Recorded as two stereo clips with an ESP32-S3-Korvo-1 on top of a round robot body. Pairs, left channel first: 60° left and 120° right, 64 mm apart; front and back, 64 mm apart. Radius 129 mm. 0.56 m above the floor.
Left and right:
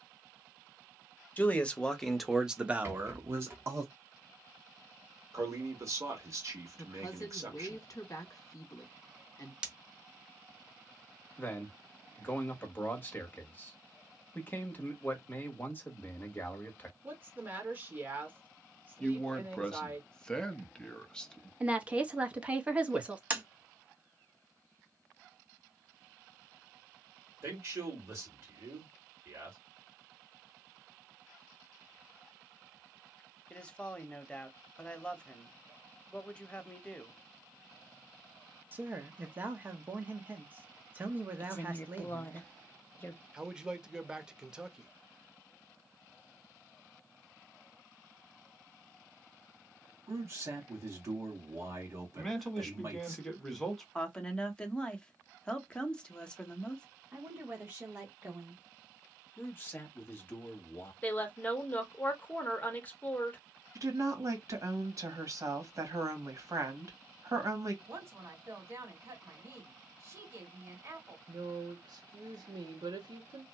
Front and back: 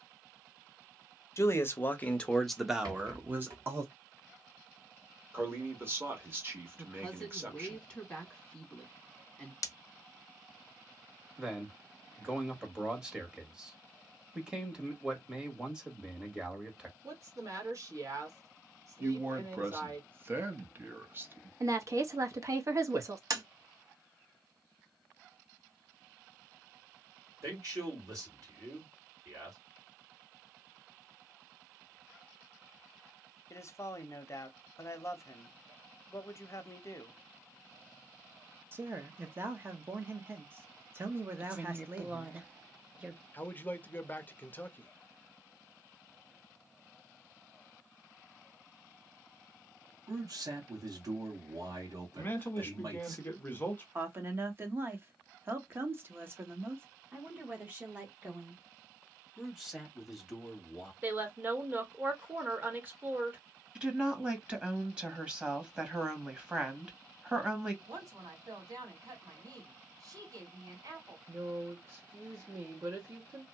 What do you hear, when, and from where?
1.4 s a man speaking: 10° left, 1.0 m; by 3.8 s 145° right, 1.2 m
2.8 s a rattle: 170° right, 1.9 m
5.3 s a man speaking: 135° right, 1.7 m
6.8 s a woman speaking: 80° left, 1.1 m
9.6 s breaking glass: 40° right, 0.6 m
11.4 s a man speaking: 110° left, 1.4 m
17.0 s a woman speaking: 170° right, 1.6 m
19.0 s a man speaking: 135° left, 0.9 m
21.6 s a woman speaking: 175° left, 1.0 m
23.3 s tapping: 175° left, 1.1 m
27.4 s a man speaking: 160° right, 1.9 m
33.5 s a man speaking: 5° right, 0.9 m
38.7 s a man speaking: 160° right, 1.0 m
41.4 s a woman speaking: 115° left, 0.9 m
43.3 s a man speaking: 45° right, 0.7 m
50.1 s a man speaking: 160° right, 1.3 m
52.2 s a man speaking: 20° right, 1.3 m
54.0 s a woman speaking: 135° left, 1.0 m
57.1 s a woman speaking: 140° right, 1.3 m
59.4 s a man speaking: 100° left, 1.4 m
61.0 s a woman speaking: 120° left, 1.2 m
63.8 s a woman speaking: 110° right, 1.5 m
67.8 s a woman speaking: 155° right, 2 m
71.3 s a woman speaking: 125° right, 1.4 m